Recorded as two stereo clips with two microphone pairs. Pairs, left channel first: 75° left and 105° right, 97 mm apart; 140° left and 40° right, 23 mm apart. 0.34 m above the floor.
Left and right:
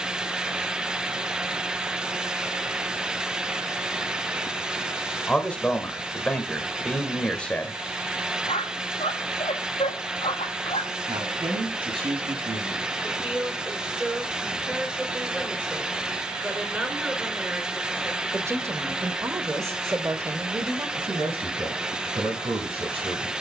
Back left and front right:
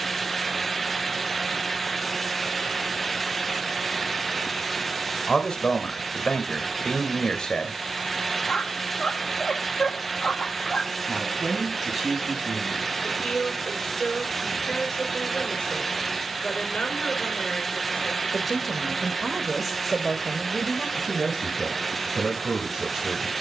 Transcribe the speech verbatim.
August Beaumont, the banker, the engineer, said, "My claim to safety community. The field is still comparatively limited, but a number of Americans..." The gentleman in August said by phone, "We do not." Two months ago, when I closed at service.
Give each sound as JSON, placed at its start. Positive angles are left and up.
{"t": 5.3, "sound": "a man speaking", "azimuth_deg": 145, "distance_m": 1.4}
{"t": 8.5, "sound": "a squeak", "azimuth_deg": 80, "distance_m": 2.0}
{"t": 11.1, "sound": "a man speaking", "azimuth_deg": -115, "distance_m": 3.0}
{"t": 13.0, "sound": "a woman speaking", "azimuth_deg": 180, "distance_m": 4.0}
{"t": 18.3, "sound": "a woman speaking", "azimuth_deg": -130, "distance_m": 1.1}
{"t": 21.0, "sound": "a man speaking", "azimuth_deg": -110, "distance_m": 3.0}